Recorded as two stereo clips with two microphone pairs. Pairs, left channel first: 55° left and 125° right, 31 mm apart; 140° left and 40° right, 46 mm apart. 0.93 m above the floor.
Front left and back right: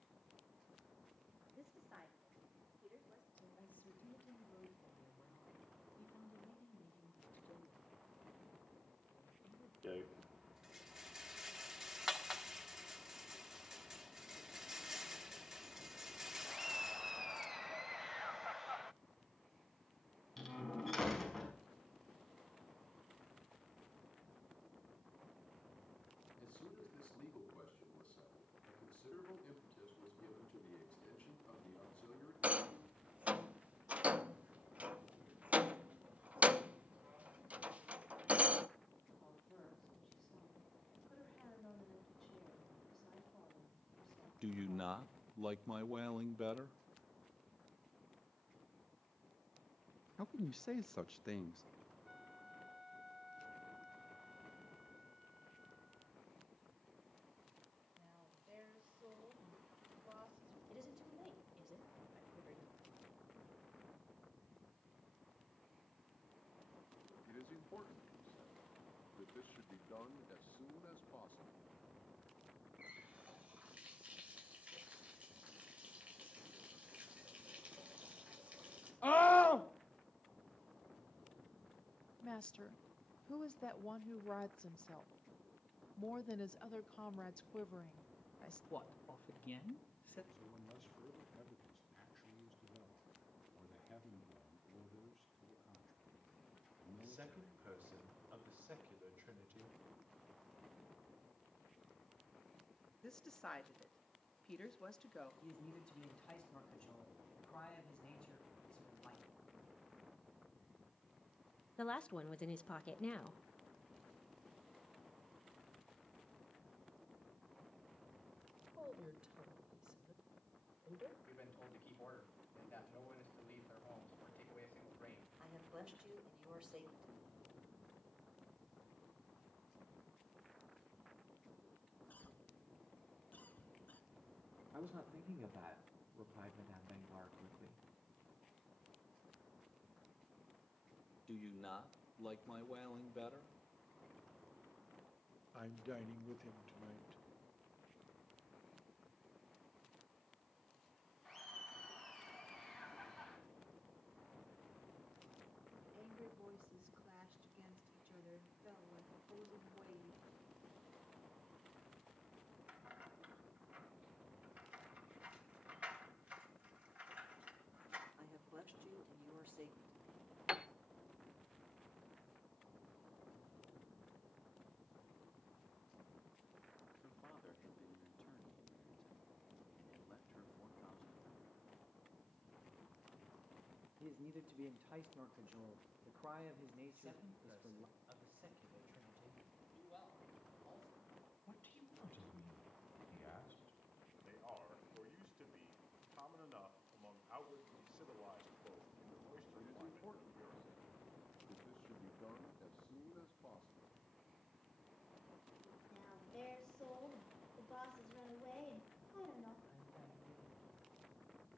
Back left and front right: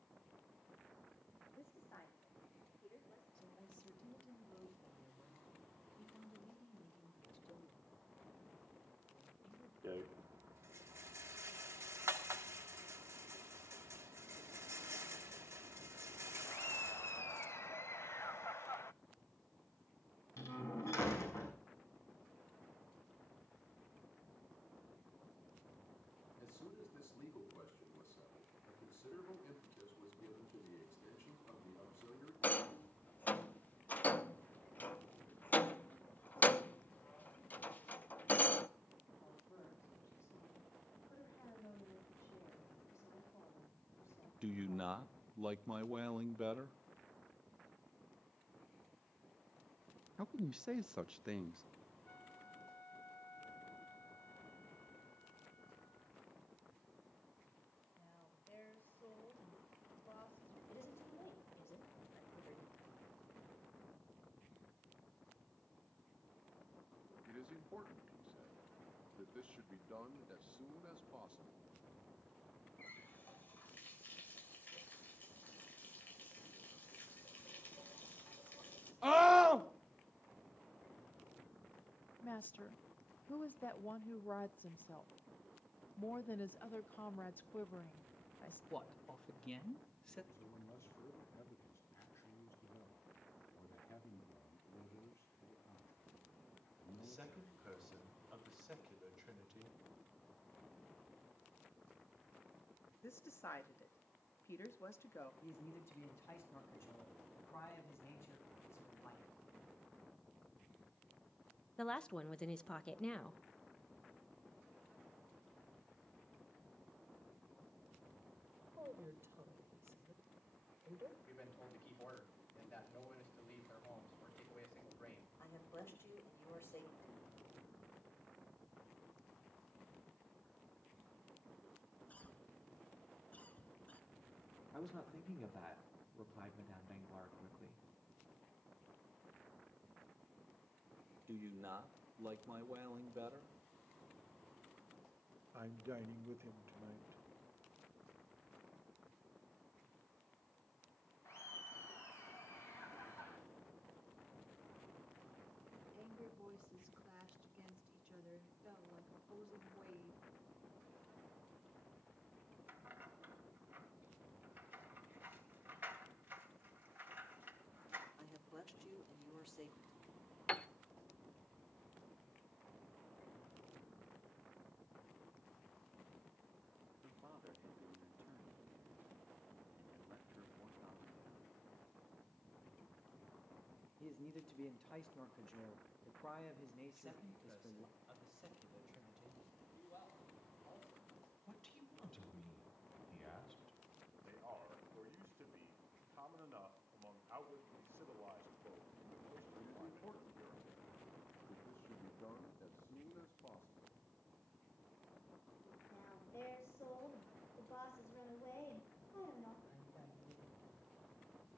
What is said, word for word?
This disciple, Peter, what? So as Sir Imogen rode forward one day, he found a meeting waiting to go with him. Go. As soon as this legal question was settled, a considerable impetus was given to the extension of the auxiliary. Do you not like my wailing better? How can you say such things? It isn't too late, is it? It is important, he said, that this should be done as soon as possible. Oh! Master, who is that one who writhes himself, more than his other comrades quivering? I what, off again? Said so unless further evidence actually is developed, or the heaven-born orders to the contrary. The, the second person of the secular Trinity. This decided it. Peters was to go. He is neither to be enticed nor cajoled. The cry of his nature is for life. The last one was in his pocket now. Hold your tongue, he said, and don't... We've been told to keep order, and that no one is to leave their homes or take away a single grain. I have blessed you, and you are sacred to me. I was not thinking of that, replied Madame Danglars quickly. Do you not like my wailing better? I'm dining with him tonight. Angry voices clashed against each other and fell like opposing waves. I have blessed you, and you are sacred to me. Her father had been an attorney in Meryton and had left her four thousand francs. He is neither to be enticed nor cajoled. The cry of his nature Second is for life. Of the secular Trinity. Do well, also. What do you want of me? He asked. They are, or used to be, common enough among outwardly civilized folk in the moister it climate of Europe. He said, that this should be done as soon as possible. Now they're sold, and the bosses run away, and I don't know. I'm dining with him tonight.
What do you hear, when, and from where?
1.6 s a woman speaking: 155° left, 1.1 m; by 3.2 s 175° left, 3 m
3.4 s a woman speaking: 75° left, 4 m
9.8 s a rattle: 55° right, 1.8 m
16.5 s laughter: 155° left, 0.6 m
20.4 s a door slam: 140° left, 5 m
26.4 s a man speaking: 105° left, 8 m
32.4 s a rattle: 170° right, 0.6 m
39.2 s a woman speaking: 135° left, 7.5 m
44.4 s a man speaking: 85° right, 0.6 m
50.2 s a man speaking: 5° right, 0.5 m
52.0 s a flute: 155° left, 1.0 m
58.0 s a woman speaking: 175° right, 3.5 m
60.7 s a woman speaking: 160° left, 5 m
67.3 s a man speaking: 25° left, 1.1 m
72.8 s a running tap: 175° right, 2.5 m
79.0 s a scream: 30° left, 1.4 m
82.2 s a woman speaking: 100° left, 0.5 m
88.7 s a man speaking: 65° left, 1.5 m
90.3 s a man speaking: 135° left, 1.9 m
97.0 s a man speaking: 120° right, 5.5 m
103.0 s a woman speaking: 125° left, 1.6 m
105.4 s a man speaking: 115° left, 7 m
111.8 s a woman speaking: 75° left, 0.9 m
118.8 s a woman speaking: 70° right, 3 m
121.2 s a man speaking: 90° left, 6.5 m
125.4 s a woman speaking: 170° left, 5.5 m
132.1 s a cough: 80° left, 0.8 m
134.7 s a man speaking: 135° right, 1.7 m
141.3 s a man speaking: 15° right, 1.6 m
145.5 s a man speaking: 40° right, 1.2 m
151.2 s laughter: 145° left, 9 m
155.8 s a woman speaking: 110° right, 3 m
162.7 s keys jangling: 90° right, 3 m
168.2 s a woman speaking: 135° right, 2.5 m
170.5 s a piano: 175° right, 0.6 m
177.0 s a man speaking: 10° right, 1.5 m
184.0 s a man speaking: 150° right, 1.3 m
186.9 s a man speaking: 120° right, 4.5 m
189.7 s a man speaking: 140° left, 6.5 m
191.5 s a man speaking: 60° left, 4 m
194.2 s a man speaking: 70° right, 3 m
199.6 s a man speaking: 110° left, 1.4 m
205.9 s a woman speaking: 125° left, 3.5 m
209.7 s a man speaking: 125° left, 6.5 m